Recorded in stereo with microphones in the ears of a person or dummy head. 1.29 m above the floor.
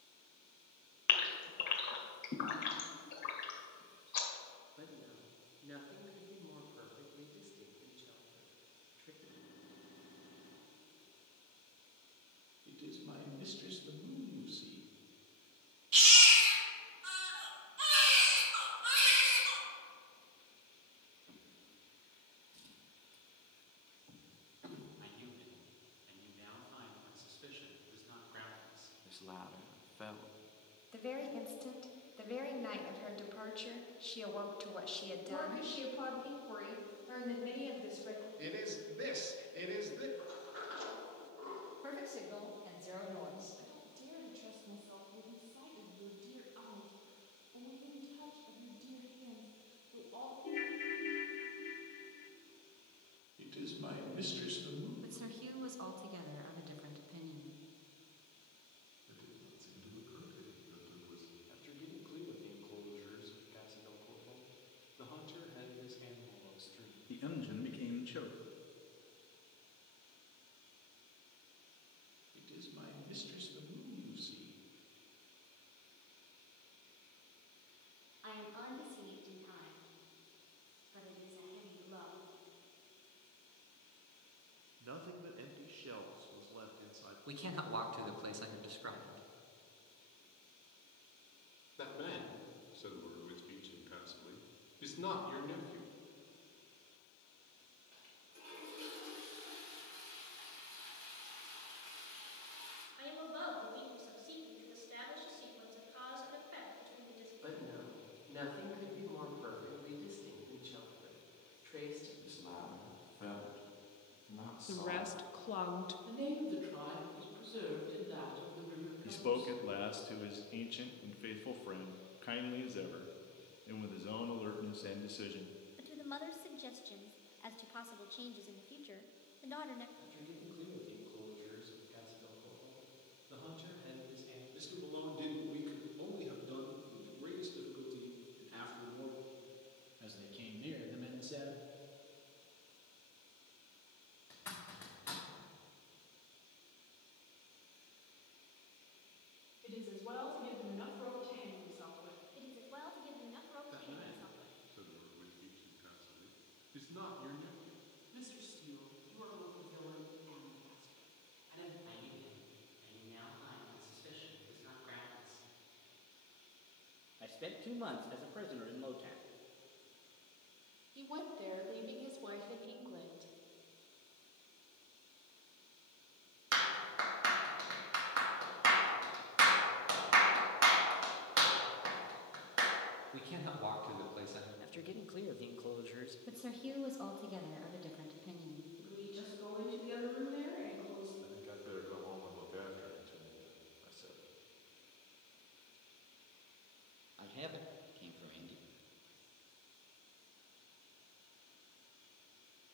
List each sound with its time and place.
1.1 s a gasp: 45° left (ahead or behind), 1.3 m
4.8 s a woman speaking: 55° right (ahead or behind), 0.9 m
9.2 s a gunshot: 50° right (ahead or behind), 3 m
12.7 s a man speaking: 70° right (ahead or behind), 1.5 m
15.9 s a baby crying: 90° right, 1.9 m
21.3 s a drawer: 50° right (ahead or behind), 0.9 m
25.0 s a man speaking: 55° right (ahead or behind), 1.5 m
29.0 s a man speaking: centre (ahead or behind), 0.6 m
30.9 s a woman speaking: 5° left (ahead or behind), 1.3 m
35.3 s a woman speaking: 15° left (ahead or behind), 2.5 m
38.4 s a man speaking: 55° right (ahead or behind), 1.4 m
40.2 s a sliding door: 80° right, 3 m
41.8 s a woman speaking: 10° right (ahead or behind), 1.7 m
43.6 s a woman speaking: 70° right (ahead or behind), 1.1 m
50.4 s a ringtone: 45° left (ahead or behind), 0.9 m
53.4 s a man speaking: 70° right (ahead or behind), 1.5 m
55.0 s a woman speaking: 80° right, 0.9 m
59.1 s a man speaking: 75° right (ahead or behind), 2 m
61.5 s a man speaking: 20° left (ahead or behind), 1.4 m
67.1 s a man speaking: 55° left (ahead or behind), 0.7 m
72.3 s a man speaking: 60° right (ahead or behind), 1.2 m
78.2 s a woman speaking: 65° right (ahead or behind), 1.6 m
84.8 s a man speaking: 75° right (ahead or behind), 0.6 m
87.3 s a man speaking: 80° right, 0.9 m
91.8 s a man speaking: 40° left (ahead or behind), 1.1 m
97.9 s a toilet flushing: 40° right (ahead or behind), 2.5 m
103.0 s a woman speaking: 85° right, 3 m
107.4 s a woman speaking: 10° right (ahead or behind), 2.5 m
112.2 s a man speaking: 40° left (ahead or behind), 1.5 m
114.7 s a woman speaking: 40° left (ahead or behind), 0.6 m
116.0 s a woman speaking: 55° right (ahead or behind), 2.5 m
119.0 s a man speaking: 50° left (ahead or behind), 0.7 m
125.8 s a woman speaking: 10° left (ahead or behind), 0.7 m
130.0 s a man speaking: 60° right (ahead or behind), 2 m
134.5 s a man speaking: 75° right (ahead or behind), 2 m
140.0 s a man speaking: 25° right (ahead or behind), 0.6 m
144.3 s a zipper: 15° left (ahead or behind), 1.7 m
149.6 s a woman speaking: 5° left (ahead or behind), 3 m
152.3 s a woman speaking: centre (ahead or behind), 1.3 m
153.7 s a man speaking: 60° right (ahead or behind), 0.6 m
158.1 s a woman speaking: 80° right, 3 m
161.8 s a man speaking: 60° right (ahead or behind), 2.5 m
167.2 s a man speaking: 15° right (ahead or behind), 0.8 m
170.9 s a woman speaking: 25° right (ahead or behind), 1.2 m
176.5 s a clap: 70° right (ahead or behind), 1.2 m
183.1 s a man speaking: 40° right (ahead or behind), 0.7 m
184.6 s a man speaking: 60° left (ahead or behind), 0.6 m
186.3 s a woman speaking: 5° right (ahead or behind), 0.8 m
188.8 s a woman speaking: 5° left (ahead or behind), 2.5 m
191.2 s a man speaking: 15° right (ahead or behind), 0.9 m
197.2 s a man speaking: 35° right (ahead or behind), 0.8 m